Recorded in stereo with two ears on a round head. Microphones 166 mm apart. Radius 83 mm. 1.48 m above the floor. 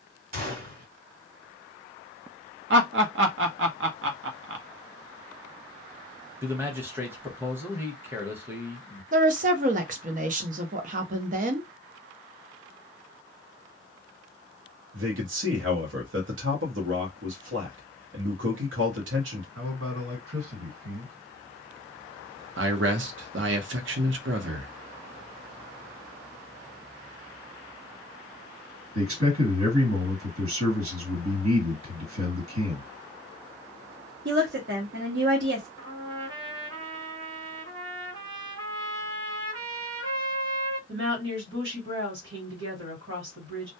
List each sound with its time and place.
0.3 s a gunshot: 45° right (ahead or behind), 1.8 m
2.7 s laughter: 70° right (ahead or behind), 0.8 m
6.4 s a man speaking: 10° right (ahead or behind), 0.9 m
9.1 s a woman speaking: 45° right (ahead or behind), 0.6 m
14.9 s a man speaking: 75° right (ahead or behind), 0.9 m
19.6 s a man speaking: 85° right, 1.4 m
22.6 s a man speaking: 65° right (ahead or behind), 0.7 m
28.9 s a man speaking: 90° right, 1.5 m
34.2 s a woman speaking: 60° right (ahead or behind), 0.7 m
35.8 s a trumpet: 70° right (ahead or behind), 1.1 m
40.9 s a woman speaking: 70° right (ahead or behind), 1.4 m